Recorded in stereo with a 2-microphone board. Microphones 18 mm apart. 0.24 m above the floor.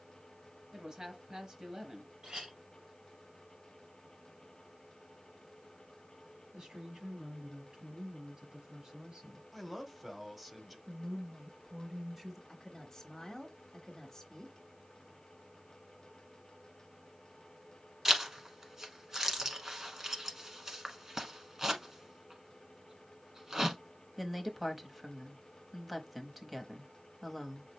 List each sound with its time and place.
0.7 s a man speaking: 45° right (ahead or behind), 3 m
2.2 s a clink: 50° right (ahead or behind), 3.5 m
6.5 s a woman speaking: 45° right (ahead or behind), 4 m
9.5 s a man speaking: 5° right (ahead or behind), 1.0 m
10.9 s a woman speaking: 15° right (ahead or behind), 1.7 m
12.5 s a woman speaking: 20° left (ahead or behind), 1.0 m
18.1 s a zipper: 20° right (ahead or behind), 0.9 m
24.2 s a woman speaking: 5° right (ahead or behind), 1.0 m